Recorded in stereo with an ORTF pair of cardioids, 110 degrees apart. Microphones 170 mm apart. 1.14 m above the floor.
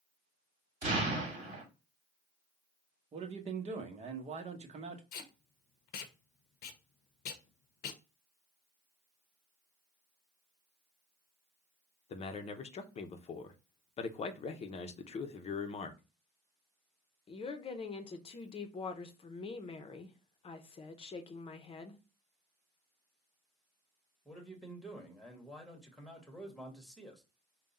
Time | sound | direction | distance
0.8 | an explosion | 40° right | 2 m
3.1 | a man speaking | 40° right | 1.0 m
5.1 | tape being pulled | 70° left | 0.8 m
12.1 | a man speaking | 40° left | 0.7 m
17.3 | a woman speaking | 35° left | 0.8 m
24.2 | a man speaking | straight ahead | 1.6 m